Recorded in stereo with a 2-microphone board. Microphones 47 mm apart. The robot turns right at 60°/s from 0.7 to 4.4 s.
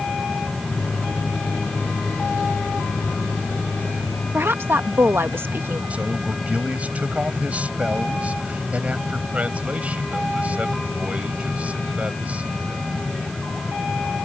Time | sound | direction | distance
4.3 | a woman speaking | 50° right (ahead or behind) | ?
5.9 | a man speaking | 30° right (ahead or behind) | ?
9.3 | a man speaking | 30° right (ahead or behind) | ?